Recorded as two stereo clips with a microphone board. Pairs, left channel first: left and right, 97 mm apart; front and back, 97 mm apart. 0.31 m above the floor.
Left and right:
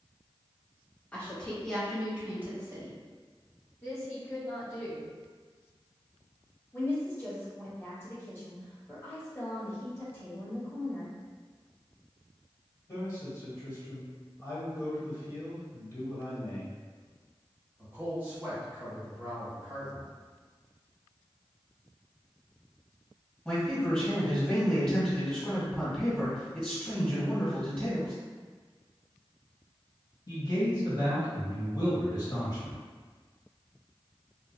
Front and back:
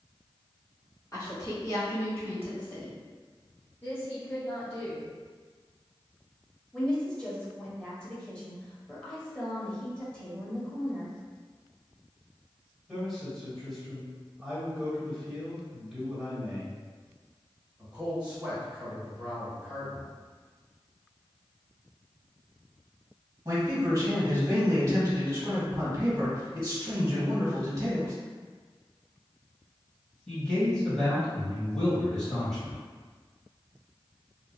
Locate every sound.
1.1 s a woman speaking: 25° left, 1.3 m; by 3.0 s 70° right, 1.1 m
3.8 s a woman speaking: 45° left, 1.3 m
6.7 s a woman speaking: 70° left, 1.0 m
12.9 s a man speaking: 90° left, 1.6 m
17.8 s a man speaking: 130° right, 1.2 m
23.4 s a man speaking: 165° left, 1.6 m
30.3 s a man speaking: 75° left, 1.8 m